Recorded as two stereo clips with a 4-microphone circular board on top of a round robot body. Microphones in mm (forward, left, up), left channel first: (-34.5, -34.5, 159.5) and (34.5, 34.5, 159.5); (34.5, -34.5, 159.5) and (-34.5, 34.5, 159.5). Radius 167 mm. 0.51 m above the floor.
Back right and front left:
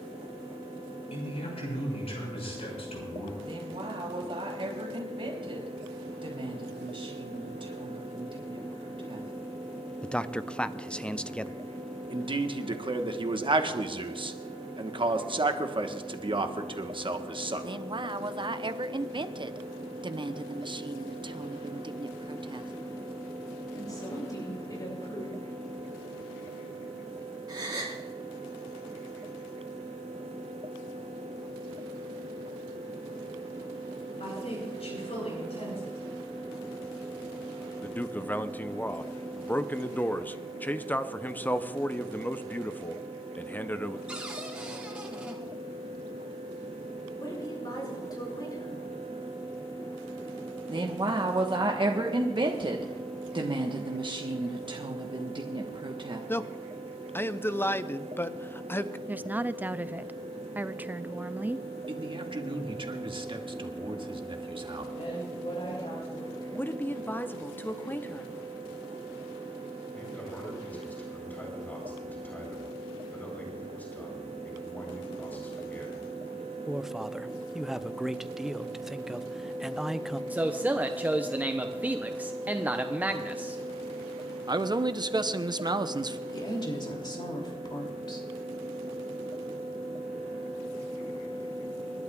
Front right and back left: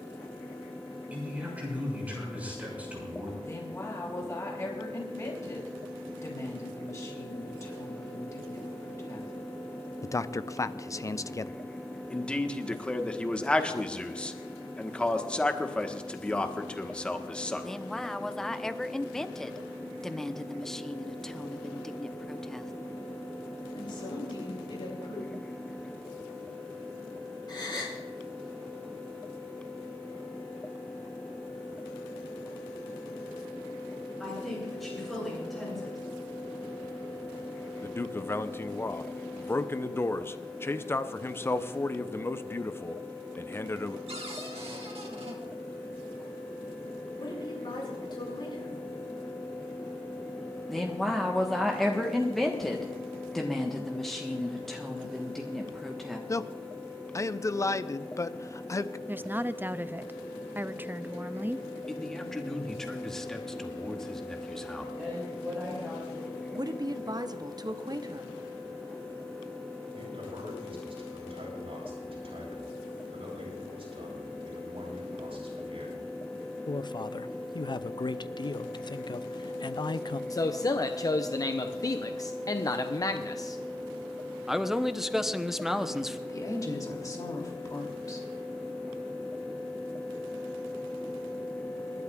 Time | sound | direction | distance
1.1 | a man speaking | 150° right | 6.5 m
3.4 | a woman speaking | 15° left | 6 m
10.0 | a man speaking | 60° right | 0.7 m
12.1 | a man speaking | 35° left | 1.4 m
17.6 | a woman speaking | 40° left | 1.0 m
23.8 | a woman speaking | 80° right | 8 m
27.5 | a gasp | straight ahead | 4.5 m
34.2 | a woman speaking | 135° right | 8 m
37.8 | a man speaking | 80° right | 0.8 m
44.1 | a cupboard door | 125° left | 2.5 m
47.1 | a woman speaking | 85° right | 8.5 m
50.7 | a woman speaking | 45° left | 1.4 m
56.3 | a man speaking | 80° right | 0.8 m
59.1 | a woman speaking | 95° left | 0.6 m
61.9 | a man speaking | 40° left | 2.0 m
65.0 | a woman speaking | 145° right | 5.5 m
66.5 | a woman speaking | 160° left | 1.1 m
69.9 | a man speaking | 155° left | 8 m
76.7 | a man speaking | 40° right | 0.8 m
80.3 | a man speaking | 20° right | 0.9 m
84.5 | a man speaking | 50° left | 1.0 m
86.3 | a woman speaking | 95° right | 3 m